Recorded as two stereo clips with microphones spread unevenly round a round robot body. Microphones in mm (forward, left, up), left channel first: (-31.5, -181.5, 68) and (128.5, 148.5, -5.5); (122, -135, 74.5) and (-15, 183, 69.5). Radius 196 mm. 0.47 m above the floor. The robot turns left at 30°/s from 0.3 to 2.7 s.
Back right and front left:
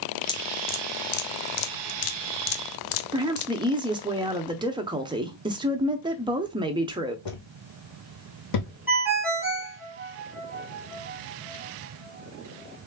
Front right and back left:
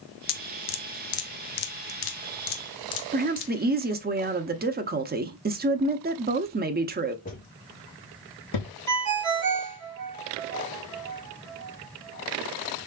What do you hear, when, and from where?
0.3 s dripping: 35° right, 0.6 m; by 3.5 s 105° right, 0.6 m
3.1 s a woman speaking: 95° left, 0.7 m
7.2 s footsteps: 135° right, 1.4 m; by 8.7 s 95° right, 1.3 m
8.9 s a ringtone: 140° left, 1.4 m